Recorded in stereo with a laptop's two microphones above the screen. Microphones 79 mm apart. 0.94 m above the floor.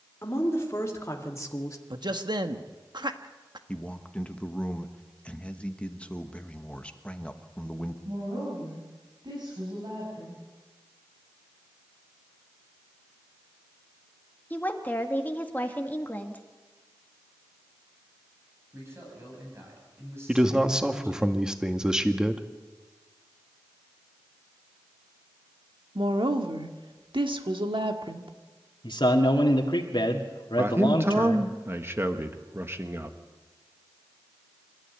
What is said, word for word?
Among the first convent schools. But just then, crack! He walked into the room, and as he did so, Barrymore sprang up from the window. Moreover, this was allowed. He went there, leaving his wife in England. Fell ill and died. He does not suffer from these things as she did. Moreover, this was a labyrinth. He saw no one in the creek bed or at the long turn. I shouted, rushing up.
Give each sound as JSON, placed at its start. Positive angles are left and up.
{"t": 0.2, "sound": "a woman speaking", "side_deg": 35, "distance_m": 3.0}
{"t": 1.9, "sound": "a man speaking", "side_deg": -60, "distance_m": 1.1}
{"t": 3.7, "sound": "a man speaking", "side_deg": 15, "distance_m": 1.2}
{"t": 8.1, "sound": "a woman speaking", "side_deg": -60, "distance_m": 6.5}
{"t": 14.5, "sound": "a woman speaking", "side_deg": 20, "distance_m": 1.7}
{"t": 18.7, "sound": "a man speaking", "side_deg": -30, "distance_m": 7.0}
{"t": 20.3, "sound": "a man speaking", "side_deg": -10, "distance_m": 1.9}
{"t": 25.9, "sound": "a woman speaking", "side_deg": -85, "distance_m": 1.7}
{"t": 28.8, "sound": "a man speaking", "side_deg": 70, "distance_m": 1.8}
{"t": 30.6, "sound": "a man speaking", "side_deg": -30, "distance_m": 1.3}